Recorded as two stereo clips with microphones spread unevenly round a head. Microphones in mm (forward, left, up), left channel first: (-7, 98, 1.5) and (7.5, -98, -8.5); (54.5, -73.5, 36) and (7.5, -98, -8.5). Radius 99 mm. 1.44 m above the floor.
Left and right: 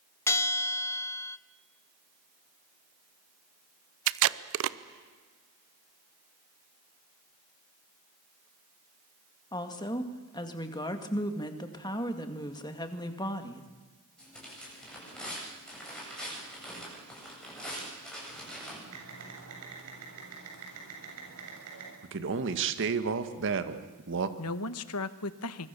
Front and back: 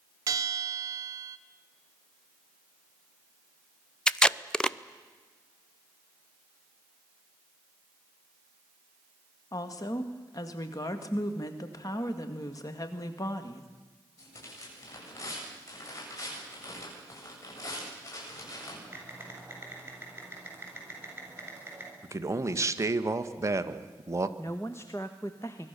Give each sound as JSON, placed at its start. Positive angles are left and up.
{"t": 0.3, "sound": "a bell", "azimuth_deg": 175, "distance_m": 0.7}
{"t": 4.1, "sound": "tape being pulled", "azimuth_deg": -60, "distance_m": 0.7}
{"t": 9.5, "sound": "a woman speaking", "azimuth_deg": 25, "distance_m": 2.0}
{"t": 14.2, "sound": "tearing paper", "azimuth_deg": 10, "distance_m": 8.0}
{"t": 18.9, "sound": "typing on a keyboard", "azimuth_deg": -105, "distance_m": 7.0}
{"t": 22.0, "sound": "a man speaking", "azimuth_deg": -120, "distance_m": 1.6}
{"t": 24.4, "sound": "a woman speaking", "azimuth_deg": 85, "distance_m": 1.2}